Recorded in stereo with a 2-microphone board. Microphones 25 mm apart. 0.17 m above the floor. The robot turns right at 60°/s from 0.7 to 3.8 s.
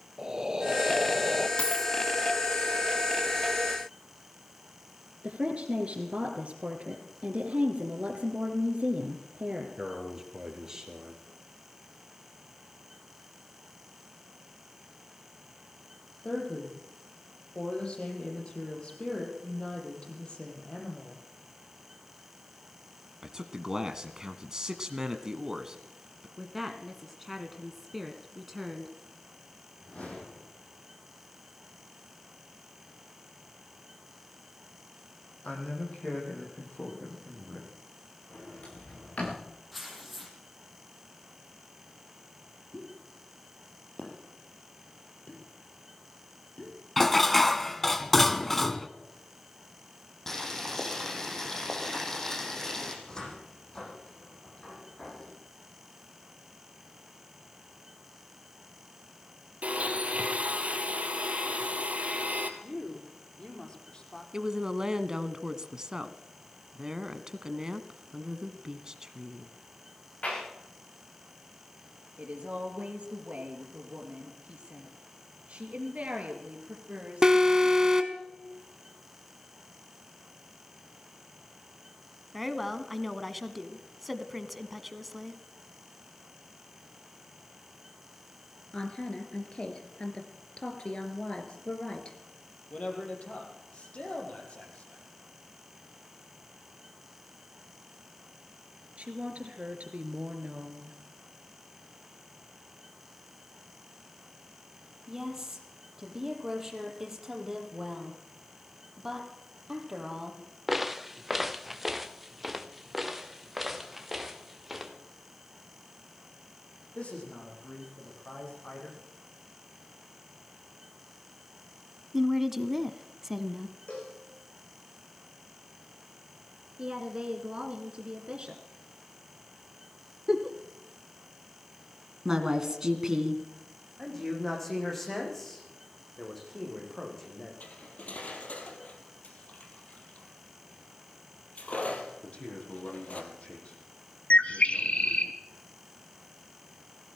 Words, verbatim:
The French nation bought this portrait, and it hangs in the Luxembourg Museum, Paris. Carol is by his side. Thirdly, or the same immaterial spirit united to the same animal. I took the glass and counted six men at the oars. With that, Missus Chatterton's spirit returned. I never cared anything for him anyway. It was in a land down towards the south. There I took a nap under the beech tree. It is always the way with a woman, he said. She invariably prefers... Very well, I know what I shall do, said the prince impetuously. Aunt Hannah and Kate and the talk to young wives were right. Whenever in a tub. Still not satisfied. She wanted her to be more known. Yes, to be a grocer is to live well. But, after all... This is not a brief for the prize fighter. Then where did you live? Said Una. He had a vague longing to be a bishop. My wife's G P. And you've not seen her since? There was keen reproach in that. The tears were running down her cheeks.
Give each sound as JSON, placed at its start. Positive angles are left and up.
{"t": 0.2, "sound": "breathing", "azimuth_deg": -25, "distance_m": 0.7}
{"t": 1.6, "sound": "a dropped coin", "side_deg": 60, "distance_m": 6.5}
{"t": 5.2, "sound": "a woman speaking", "side_deg": -60, "distance_m": 2.5}
{"t": 9.8, "sound": "a man speaking", "side_deg": -20, "distance_m": 4.0}
{"t": 16.2, "sound": "a woman speaking", "side_deg": 40, "distance_m": 6.0}
{"t": 23.2, "sound": "a man speaking", "side_deg": -25, "distance_m": 1.2}
{"t": 26.4, "sound": "a woman speaking", "side_deg": 0, "distance_m": 1.4}
{"t": 29.8, "sound": "a whoosh", "side_deg": 80, "distance_m": 7.5}
{"t": 35.4, "sound": "a man speaking", "side_deg": 75, "distance_m": 6.5}
{"t": 38.3, "sound": "a sliding door", "side_deg": 70, "distance_m": 10.0}
{"t": 39.7, "sound": "tearing paper", "side_deg": -5, "distance_m": 6.0}
{"t": 42.7, "sound": "a pop", "side_deg": 55, "distance_m": 5.5}
{"t": 47.0, "sound": "dishes clattering", "side_deg": 10, "distance_m": 0.9}
{"t": 50.3, "sound": "boiling", "side_deg": 10, "distance_m": 5.0}
{"t": 53.0, "sound": "a cupboard door", "side_deg": 25, "distance_m": 7.5}
{"t": 59.6, "sound": "a blender", "side_deg": -75, "distance_m": 2.5}
{"t": 62.6, "sound": "a woman speaking", "side_deg": 45, "distance_m": 5.5}
{"t": 64.3, "sound": "a woman speaking", "side_deg": -30, "distance_m": 1.2}
{"t": 70.2, "sound": "a clap", "side_deg": 85, "distance_m": 10.0}
{"t": 72.2, "sound": "a woman speaking", "side_deg": -65, "distance_m": 3.5}
{"t": 77.2, "sound": "an alarm", "side_deg": -25, "distance_m": 1.3}
{"t": 82.3, "sound": "a woman speaking", "side_deg": 0, "distance_m": 1.3}
{"t": 88.7, "sound": "a woman speaking", "side_deg": 40, "distance_m": 3.5}
{"t": 92.7, "sound": "a man speaking", "side_deg": 70, "distance_m": 6.0}
{"t": 99.0, "sound": "a woman speaking", "side_deg": -60, "distance_m": 2.5}
{"t": 105.1, "sound": "a woman speaking", "side_deg": -25, "distance_m": 5.0}
{"t": 110.7, "sound": "footsteps", "side_deg": -15, "distance_m": 1.1}
{"t": 117.0, "sound": "a man speaking", "side_deg": 75, "distance_m": 7.5}
{"t": 122.1, "sound": "a woman speaking", "side_deg": -15, "distance_m": 1.0}
{"t": 123.9, "sound": "a cowbell", "side_deg": 60, "distance_m": 5.5}
{"t": 126.8, "sound": "a woman speaking", "side_deg": -40, "distance_m": 1.9}
{"t": 130.3, "sound": "a giggle", "side_deg": -25, "distance_m": 2.0}
{"t": 132.2, "sound": "a woman speaking", "side_deg": -25, "distance_m": 2.0}
{"t": 134.0, "sound": "a man speaking", "side_deg": 5, "distance_m": 7.0}
{"t": 137.6, "sound": "cutlery clinking", "side_deg": 75, "distance_m": 3.0}
{"t": 142.2, "sound": "a man speaking", "side_deg": 65, "distance_m": 7.5}
{"t": 144.3, "sound": "a bird", "side_deg": 60, "distance_m": 1.4}